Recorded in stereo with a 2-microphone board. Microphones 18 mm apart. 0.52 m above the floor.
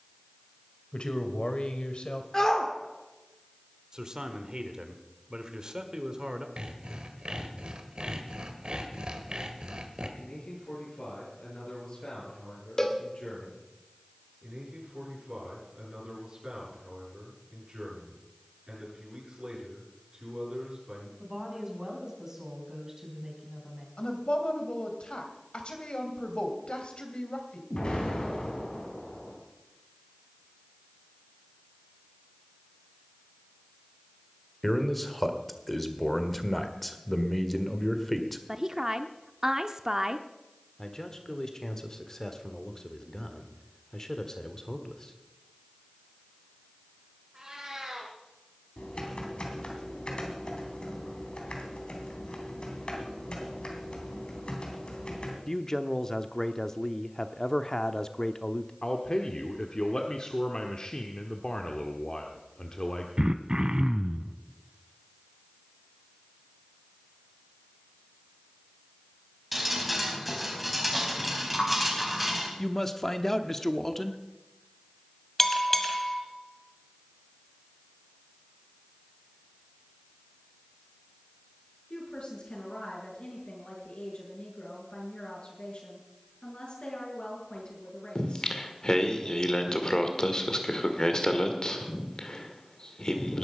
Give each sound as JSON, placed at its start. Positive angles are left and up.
{"t": 0.9, "sound": "a man speaking", "side_deg": 65, "distance_m": 2.0}
{"t": 2.3, "sound": "a shout", "side_deg": 30, "distance_m": 1.3}
{"t": 3.9, "sound": "a man speaking", "side_deg": -40, "distance_m": 1.8}
{"t": 6.6, "sound": "sawing", "side_deg": -60, "distance_m": 1.8}
{"t": 10.2, "sound": "a man speaking", "side_deg": 50, "distance_m": 8.0}
{"t": 12.8, "sound": "a cowbell", "side_deg": 35, "distance_m": 1.8}
{"t": 14.4, "sound": "a man speaking", "side_deg": -50, "distance_m": 7.5}
{"t": 21.2, "sound": "a woman speaking", "side_deg": -30, "distance_m": 4.0}
{"t": 24.0, "sound": "a woman speaking", "side_deg": 65, "distance_m": 3.0}
{"t": 27.7, "sound": "an explosion", "side_deg": 65, "distance_m": 5.0}
{"t": 34.6, "sound": "a man speaking", "side_deg": 10, "distance_m": 1.6}
{"t": 38.5, "sound": "a woman speaking", "side_deg": -30, "distance_m": 0.8}
{"t": 40.8, "sound": "a man speaking", "side_deg": 30, "distance_m": 1.8}
{"t": 47.3, "sound": "a cat meowing", "side_deg": -35, "distance_m": 4.0}
{"t": 48.8, "sound": "typing on a keyboard", "side_deg": 65, "distance_m": 3.0}
{"t": 55.5, "sound": "a man speaking", "side_deg": 30, "distance_m": 0.8}
{"t": 58.8, "sound": "a man speaking", "side_deg": 45, "distance_m": 1.1}
{"t": 63.2, "sound": "throat clearing", "side_deg": -55, "distance_m": 0.7}
{"t": 69.5, "sound": "dripping", "side_deg": -5, "distance_m": 4.0}
{"t": 72.6, "sound": "a man speaking", "side_deg": 15, "distance_m": 1.0}
{"t": 75.4, "sound": "a bell", "side_deg": 15, "distance_m": 1.5}
{"t": 81.9, "sound": "a woman speaking", "side_deg": 70, "distance_m": 7.0}
{"t": 88.2, "sound": "singing", "side_deg": 40, "distance_m": 1.7}